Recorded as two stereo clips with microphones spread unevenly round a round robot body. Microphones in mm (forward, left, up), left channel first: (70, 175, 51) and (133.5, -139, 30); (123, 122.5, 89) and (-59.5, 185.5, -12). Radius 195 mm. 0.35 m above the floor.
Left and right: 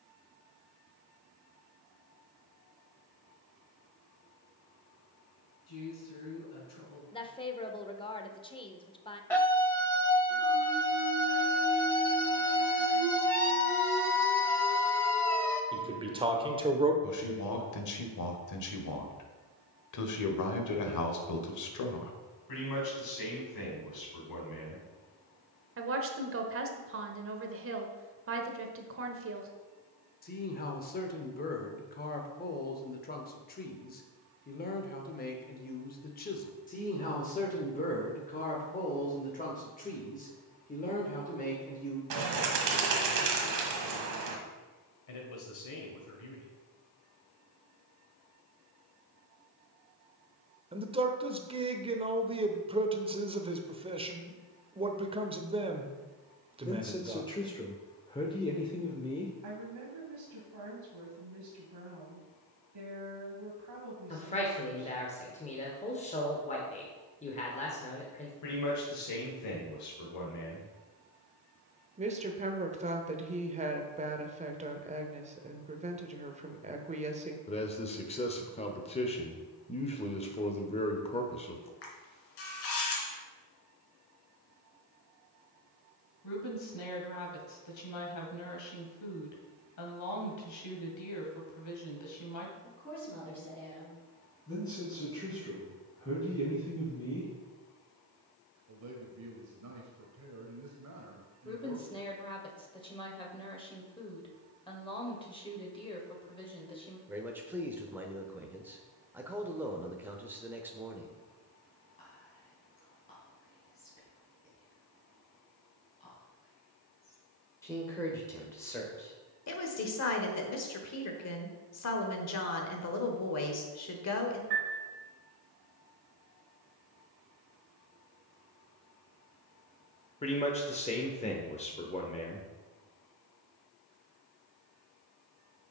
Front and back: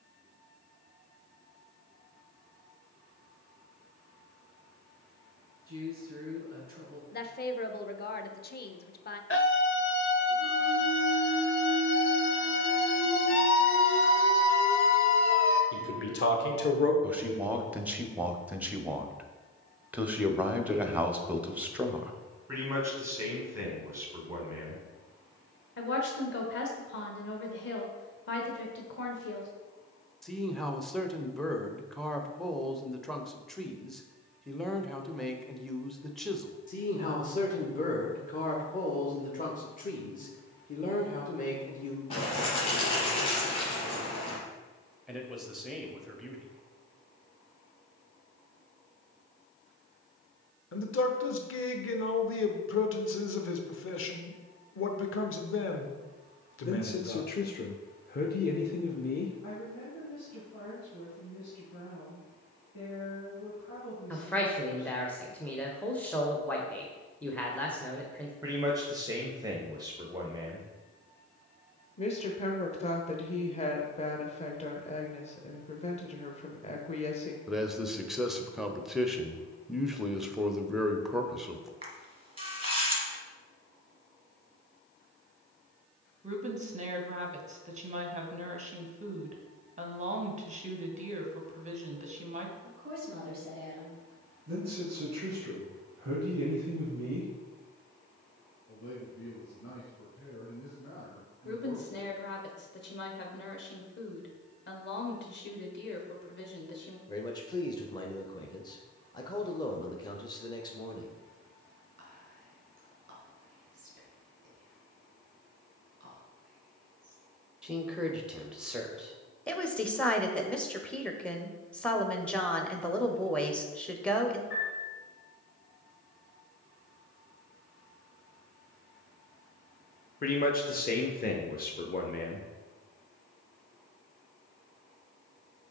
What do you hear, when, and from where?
5.7 s a man speaking: 135° left, 3.5 m
7.1 s a woman speaking: 35° left, 0.9 m
9.3 s a scream: 15° left, 2.0 m
15.7 s a man speaking: 35° right, 1.1 m
17.0 s a man speaking: 105° left, 1.4 m
22.5 s a man speaking: 95° left, 3.5 m
25.8 s a woman speaking: 70° right, 1.1 m
30.2 s a man speaking: 140° left, 1.0 m
36.7 s a man speaking: 50° left, 1.5 m
42.1 s a bird: 100° right, 1.4 m
45.1 s a man speaking: 95° left, 2.5 m
50.7 s a man speaking: 25° right, 1.0 m
56.6 s a man speaking: 35° left, 0.9 m
59.4 s a woman speaking: 70° right, 2 m
64.1 s a man speaking: 145° left, 1.2 m
68.4 s a man speaking: 125° left, 1.3 m
72.0 s a woman speaking: 105° right, 0.9 m
77.5 s a man speaking: 160° left, 0.9 m
81.8 s a camera shutter: 105° left, 2.5 m
86.2 s a woman speaking: 135° left, 2.0 m
92.6 s a woman speaking: 175° right, 4 m
94.5 s a man speaking: straight behind, 3.5 m
98.7 s a man speaking: 85° right, 1.5 m
101.5 s a woman speaking: 25° left, 1.7 m
107.1 s a man speaking: 140° right, 0.8 m
112.0 s whispering: 175° left, 3.5 m
117.6 s a man speaking: 175° right, 1.2 m
119.5 s a woman speaking: 95° left, 1.4 m
124.5 s a piano: 80° right, 3 m
130.2 s a man speaking: 45° left, 1.1 m